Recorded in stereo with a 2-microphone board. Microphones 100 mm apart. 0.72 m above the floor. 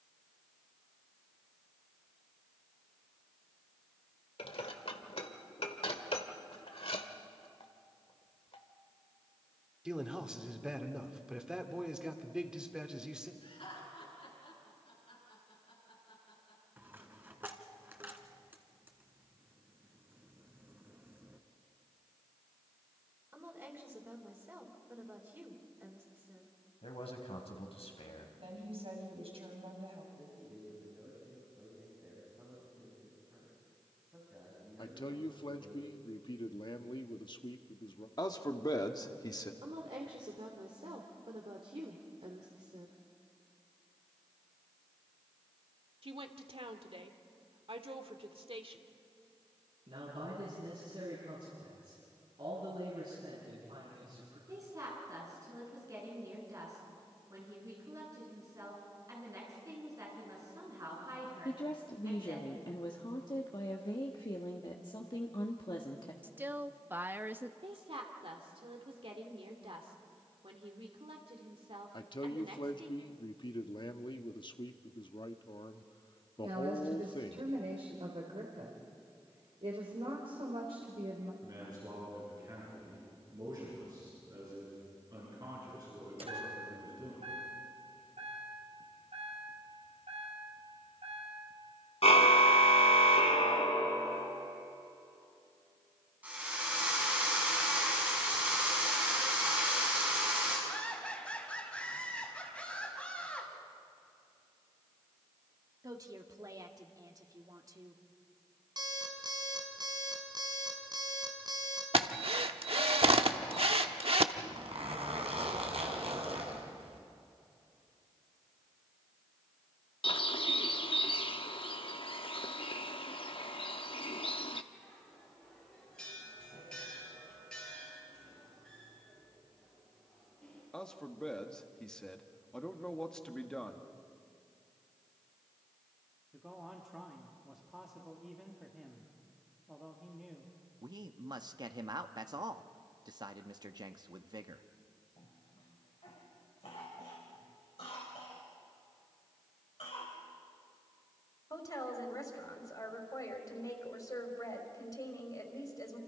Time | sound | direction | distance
4.4 | dishes clattering | 70° left (ahead or behind) | 1.5 m
9.8 | a man speaking | 10° right (ahead or behind) | 2 m
13.4 | laughter | 65° left (ahead or behind) | 9.5 m
16.8 | a dropped coin | 20° right (ahead or behind) | 1.8 m
23.3 | a woman speaking | 25° right (ahead or behind) | 3 m
26.8 | a man speaking | 80° left | 4 m
28.4 | a woman speaking | 70° right (ahead or behind) | 6 m
30.1 | a man speaking | 25° right (ahead or behind) | 6 m
34.8 | a man speaking | 50° left (ahead or behind) | 1.3 m
38.2 | a man speaking | 40° left (ahead or behind) | 1.5 m
39.6 | a woman speaking | 65° right (ahead or behind) | 2 m
46.0 | a woman speaking | 65° right (ahead or behind) | 1.8 m
49.9 | a man speaking | 75° right (ahead or behind) | 7.5 m
54.5 | a woman speaking | 35° right (ahead or behind) | 8.5 m
61.5 | a woman speaking | 50° left (ahead or behind) | 1.4 m
66.2 | a woman speaking | 20° right (ahead or behind) | 0.8 m
67.6 | a woman speaking | 65° right (ahead or behind) | 2.5 m
71.9 | a man speaking | 50° left (ahead or behind) | 1.2 m
76.4 | a woman speaking | 70° right (ahead or behind) | 3 m
81.4 | a man speaking | 40° right (ahead or behind) | 9.5 m
86.2 | a chime | 80° right | 4.5 m
92.0 | a car horn | 80° left | 2.5 m
96.2 | a drill | 15° right (ahead or behind) | 7.5 m
100.7 | laughter | 10° left (ahead or behind) | 5.5 m
105.8 | a woman speaking | 35° right (ahead or behind) | 1.8 m
108.8 | an alarm clock | 45° right (ahead or behind) | 2.5 m
111.9 | a drill | 70° right (ahead or behind) | 1.0 m
114.3 | a zipper | 85° right | 3.5 m
120.0 | a bird | 60° left (ahead or behind) | 0.8 m
124.7 | a bell | 10° left (ahead or behind) | 9.5 m
130.7 | a man speaking | 10° left (ahead or behind) | 1.4 m
136.3 | a man speaking | 5° right (ahead or behind) | 1.7 m
140.8 | a man speaking | 45° right (ahead or behind) | 0.9 m
145.2 | a cough | 80° left | 3.5 m
151.5 | a woman speaking | 35° left (ahead or behind) | 3.5 m